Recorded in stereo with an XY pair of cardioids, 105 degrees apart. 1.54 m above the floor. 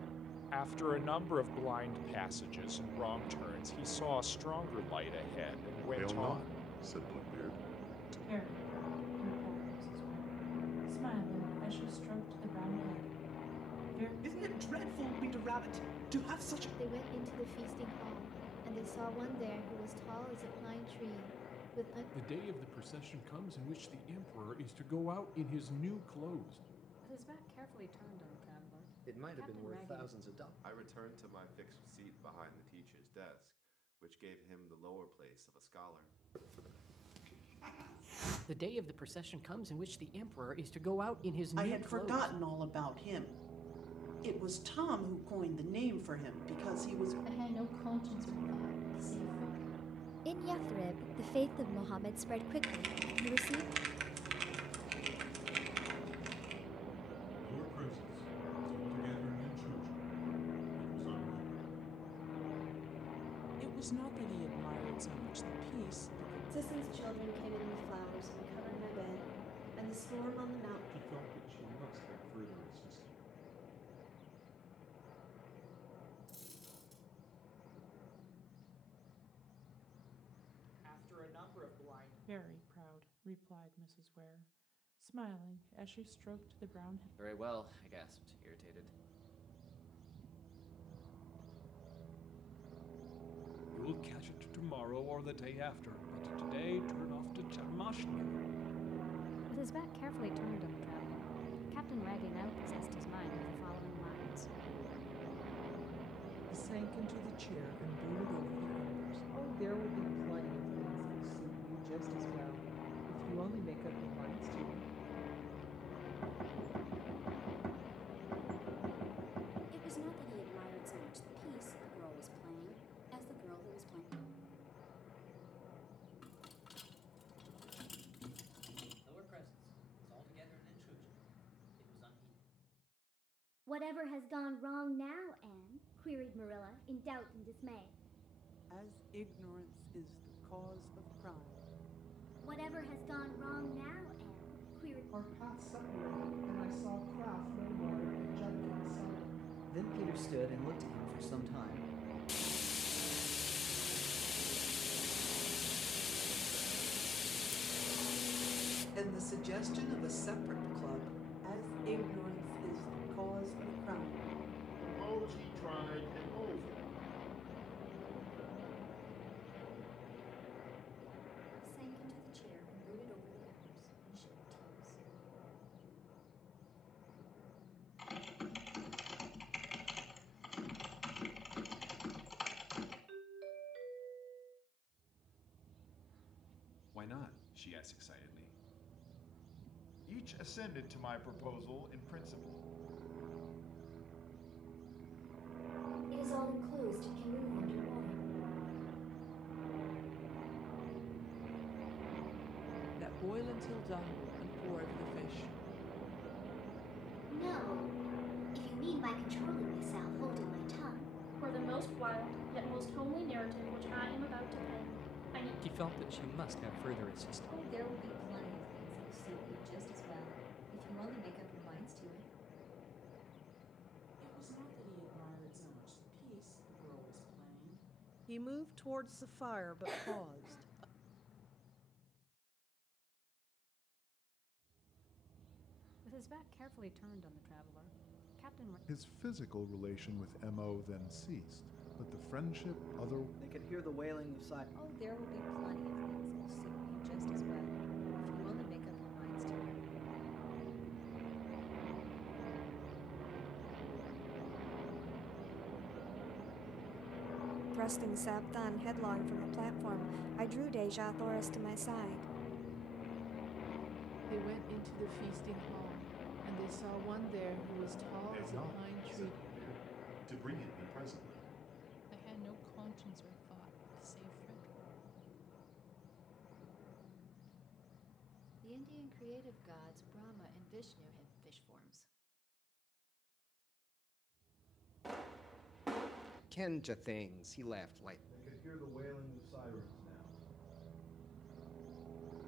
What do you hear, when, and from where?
0.5 s a man speaking: 40° left, 0.6 m
6.0 s a man speaking: 25° right, 1.6 m
8.3 s a woman speaking: 35° right, 8.5 m
14.2 s a man speaking: 45° right, 2.5 m
16.8 s a woman speaking: 5° left, 2.5 m
22.1 s a man speaking: 25° left, 1.4 m
27.0 s a woman speaking: 15° right, 3.5 m
29.1 s a man speaking: 35° right, 1.7 m
30.6 s a man speaking: 65° right, 2.5 m
36.4 s a hiss: 55° right, 2.5 m
38.5 s a man speaking: 20° right, 1.1 m
41.6 s a woman speaking: 65° right, 3 m
47.2 s a woman speaking: straight ahead, 3.5 m
50.2 s a woman speaking: 20° right, 0.7 m
52.6 s typing on a keyboard: 60° right, 2 m
57.4 s a man speaking: 5° right, 8 m
63.6 s a woman speaking: 30° left, 0.9 m
66.5 s a woman speaking: 50° right, 3 m
70.9 s a man speaking: 30° right, 2 m
76.3 s a dropped coin: 10° right, 5.5 m
80.8 s a man speaking: 30° right, 4.5 m
82.3 s a woman speaking: 40° right, 1.6 m
87.2 s a man speaking: 25° right, 2 m
93.7 s a man speaking: 65° left, 1.3 m
99.5 s a woman speaking: 45° left, 0.7 m
106.5 s a woman speaking: 50° right, 2 m
109.3 s a woman speaking: 15° right, 1.3 m
116.2 s knocking: 45° right, 5 m
119.7 s a woman speaking: 15° left, 3 m
124.1 s a snare drum: 35° right, 0.7 m
126.2 s a rattle: 25° left, 2.5 m
129.1 s a man speaking: 15° right, 8.5 m
133.7 s a woman speaking: 35° right, 1.2 m
138.7 s a woman speaking: straight ahead, 1.2 m
142.4 s a woman speaking: 5° right, 2.5 m
145.1 s a woman speaking: 55° right, 2.5 m
149.7 s a man speaking: 65° right, 1.5 m
152.3 s frying: 40° left, 1.3 m
158.9 s a woman speaking: 20° right, 7.5 m
161.4 s a woman speaking: 40° right, 6.5 m
164.8 s a man speaking: 5° right, 4.5 m
171.6 s a woman speaking: 5° right, 6 m
178.0 s typing on a keyboard: 20° left, 3.5 m
183.1 s a doorbell: 65° right, 3.5 m
186.9 s a man speaking: 65° left, 2 m
190.1 s a man speaking: 65° left, 2 m
196.1 s a woman speaking: 65° right, 5 m
203.0 s a woman speaking: 15° left, 1.2 m
207.3 s a woman speaking: 20° right, 5.5 m
211.4 s a woman speaking: 45° right, 3.5 m
215.6 s a man speaking: 45° left, 1.5 m
217.5 s a woman speaking: 30° right, 10 m
224.2 s a woman speaking: 50° right, 4.5 m
228.3 s a woman speaking: straight ahead, 0.8 m
229.8 s a cough: 5° right, 1.2 m
236.1 s a woman speaking: 30° right, 1.4 m
238.9 s a man speaking: 40° left, 0.7 m
243.4 s a man speaking: 5° right, 2.5 m
244.8 s a woman speaking: 20° left, 2 m
257.7 s a woman speaking: 60° right, 0.8 m
264.3 s a woman speaking: 70° right, 1.5 m
268.3 s a man speaking: 40° right, 8.5 m
272.1 s a woman speaking: 40° left, 1.3 m
278.6 s a woman speaking: 20° right, 2.5 m
285.0 s a pop: 20° right, 2.5 m
286.5 s a man speaking: 5° left, 1.0 m
288.3 s a man speaking: 45° right, 6 m